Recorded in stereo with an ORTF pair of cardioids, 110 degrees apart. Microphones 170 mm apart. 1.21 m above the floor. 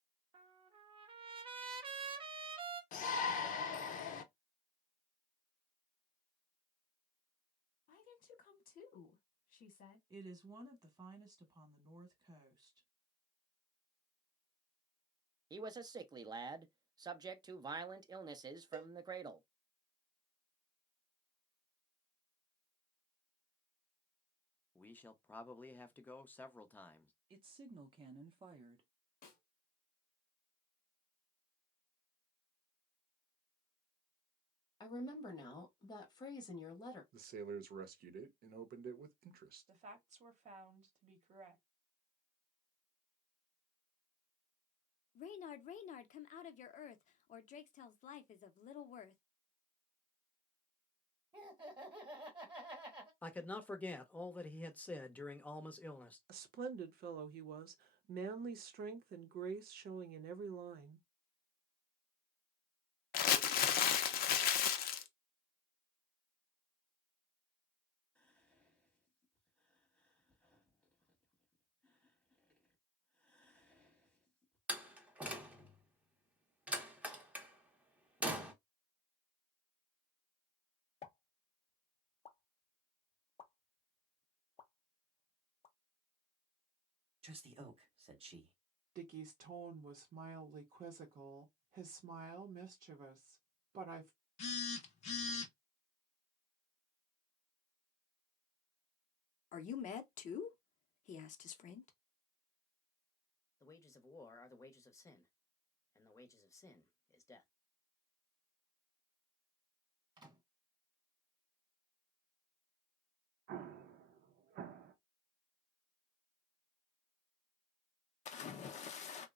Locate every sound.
0.3 s a trumpet: 30° right, 0.5 m
2.9 s a shout: 55° left, 0.7 m
7.9 s a woman speaking: 60° left, 1.1 m
10.1 s a woman speaking: 25° right, 1.2 m
15.5 s a man speaking: 25° right, 0.5 m
18.7 s a cowbell: 55° right, 0.5 m
24.8 s a man speaking: 10° left, 0.5 m
27.3 s a woman speaking: 30° right, 0.6 m
29.2 s a snare drum: 65° left, 1.1 m
34.8 s a woman speaking: 25° left, 0.8 m
37.1 s a man speaking: 60° right, 0.7 m
39.7 s a woman speaking: 45° right, 0.9 m
45.1 s a woman speaking: 50° left, 0.6 m
51.3 s laughter: 25° right, 1.1 m
53.2 s a man speaking: 10° left, 0.7 m
56.3 s a woman speaking: 65° right, 0.6 m
63.1 s crumpling: 65° left, 0.5 m
68.2 s whispering: 5° left, 0.9 m
74.7 s a door slam: 5° right, 0.7 m
81.0 s a pop: 40° left, 0.5 m
87.2 s a man speaking: 35° right, 1.0 m
89.0 s a woman speaking: 45° right, 0.7 m
94.4 s a phone buzzing: 45° left, 0.6 m
99.5 s a woman speaking: 50° left, 0.6 m
103.6 s a man speaking: 20° left, 0.7 m
110.2 s a microwave: 25° right, 1.2 m
113.5 s an explosion: 70° right, 0.5 m
118.2 s a splash: 45° left, 0.6 m